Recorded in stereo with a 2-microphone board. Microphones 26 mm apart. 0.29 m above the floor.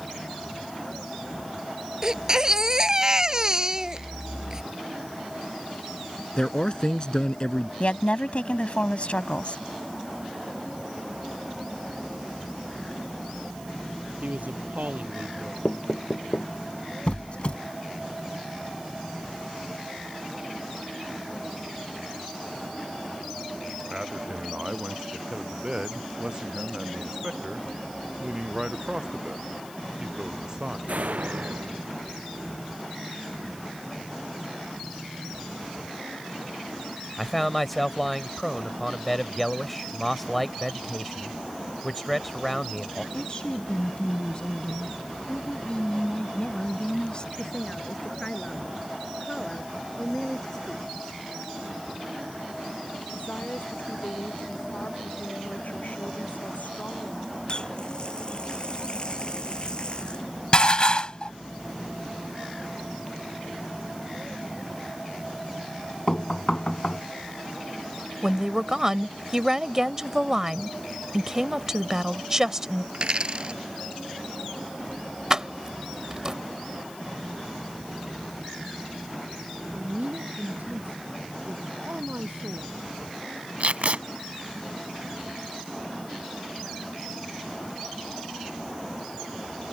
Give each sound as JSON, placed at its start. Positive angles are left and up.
{"t": 2.0, "sound": "a baby crying", "side_deg": -25}
{"t": 6.4, "sound": "a man speaking", "side_deg": 30}
{"t": 7.8, "sound": "a woman speaking", "side_deg": 55}
{"t": 14.2, "sound": "a man speaking", "side_deg": -75}
{"t": 15.7, "sound": "knocking", "side_deg": 60}
{"t": 17.1, "sound": "a squeak", "side_deg": 50}
{"t": 23.9, "sound": "a man speaking", "side_deg": -30}
{"t": 30.9, "sound": "a door slam", "side_deg": -75}
{"t": 37.2, "sound": "a man speaking", "side_deg": 5}
{"t": 43.1, "sound": "a woman speaking", "side_deg": 40}
{"t": 47.4, "sound": "a woman speaking", "side_deg": 25}
{"t": 53.1, "sound": "a woman speaking", "side_deg": 80}
{"t": 57.5, "sound": "a running tap", "side_deg": 40}
{"t": 60.5, "sound": "dishes clattering", "side_deg": 40}
{"t": 66.1, "sound": "knocking", "side_deg": 30}
{"t": 68.2, "sound": "a woman speaking", "side_deg": -20}
{"t": 72.9, "sound": "a dropped coin", "side_deg": -40}
{"t": 75.3, "sound": "keys jangling", "side_deg": -25}
{"t": 79.7, "sound": "a woman speaking", "side_deg": -75}
{"t": 83.6, "sound": "tape being pulled", "side_deg": -60}